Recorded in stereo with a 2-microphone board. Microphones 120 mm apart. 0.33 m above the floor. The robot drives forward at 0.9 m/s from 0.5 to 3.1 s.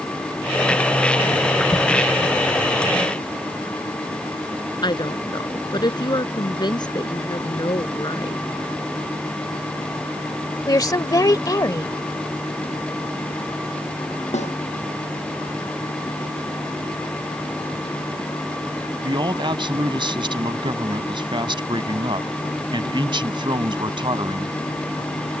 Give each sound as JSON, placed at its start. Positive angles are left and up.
{"t": 4.8, "sound": "a woman speaking", "side_deg": 40}
{"t": 10.7, "sound": "a woman speaking", "side_deg": 30}
{"t": 14.3, "sound": "a snare drum", "side_deg": 70}
{"t": 19.0, "sound": "a man speaking", "side_deg": -40}